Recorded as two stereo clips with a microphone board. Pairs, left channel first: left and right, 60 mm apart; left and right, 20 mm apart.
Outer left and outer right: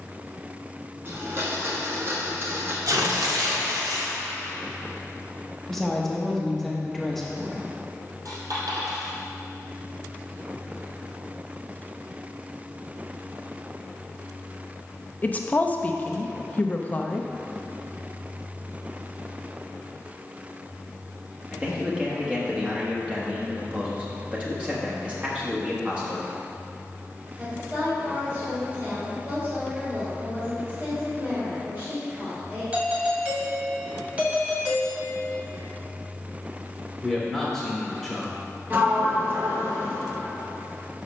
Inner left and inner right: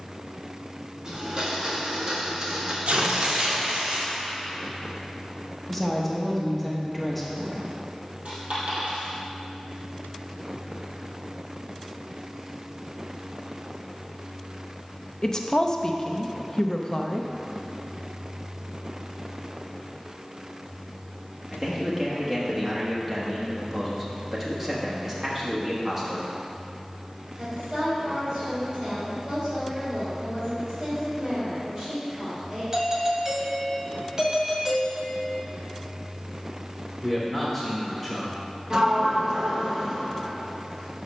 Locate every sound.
1.1 s a blender: 40° right (ahead or behind), 1.5 m
2.9 s tearing paper: 80° right, 1.2 m
5.7 s a woman speaking: 5° left (ahead or behind), 1.0 m
8.2 s a dropped coin: 75° right (ahead or behind), 2.5 m
15.2 s a woman speaking: 25° left (ahead or behind), 0.6 m
21.5 s a man speaking: 20° right (ahead or behind), 1.1 m
27.4 s a woman speaking: 25° right (ahead or behind), 2.5 m
32.7 s a doorbell: 30° right (ahead or behind), 2 m
37.0 s a man speaking: centre (ahead or behind), 1.1 m
38.7 s a sliding door: 35° right (ahead or behind), 1.1 m